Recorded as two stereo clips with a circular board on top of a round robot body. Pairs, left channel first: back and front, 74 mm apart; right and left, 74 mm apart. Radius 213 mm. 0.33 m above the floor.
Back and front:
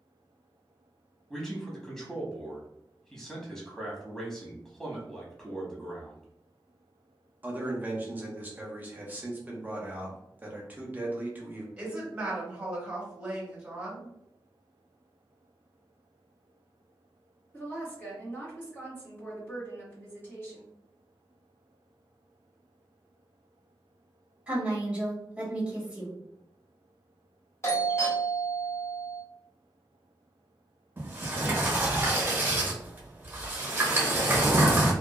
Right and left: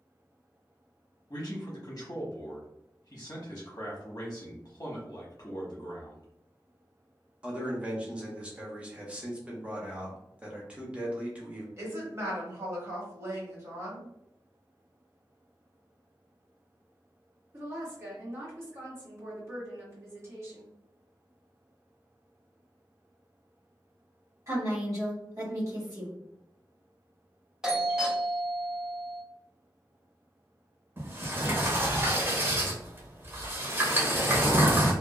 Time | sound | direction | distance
1.3 | a man speaking | 100° right | 1.0 m
7.4 | a man speaking | 35° left | 1.0 m
11.8 | a woman speaking | 70° left | 1.6 m
17.5 | a woman speaking | 125° left | 1.9 m
24.5 | a woman speaking | 65° left | 1.8 m
27.6 | a doorbell | 165° left | 1.6 m
31.0 | a sliding door | 50° left | 1.1 m